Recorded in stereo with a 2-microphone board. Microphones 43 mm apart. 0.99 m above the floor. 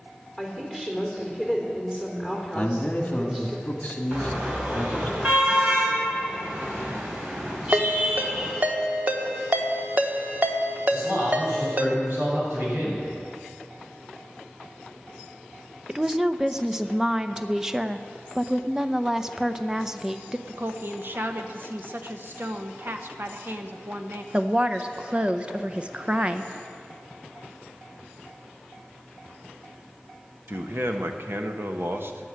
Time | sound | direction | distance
0.4 | a woman speaking | 15° right (ahead or behind) | 3.5 m
2.5 | a man speaking | 25° left (ahead or behind) | 1.4 m
4.1 | a car horn | 35° right (ahead or behind) | 3 m
7.7 | a ringtone | 45° right (ahead or behind) | 1.3 m
10.9 | a man speaking | 50° right (ahead or behind) | 6 m
15.9 | a woman speaking | 10° right (ahead or behind) | 0.6 m
20.5 | a woman speaking | 50° right (ahead or behind) | 1.1 m
24.3 | a woman speaking | 25° right (ahead or behind) | 0.7 m
30.5 | a man speaking | 60° right (ahead or behind) | 1.1 m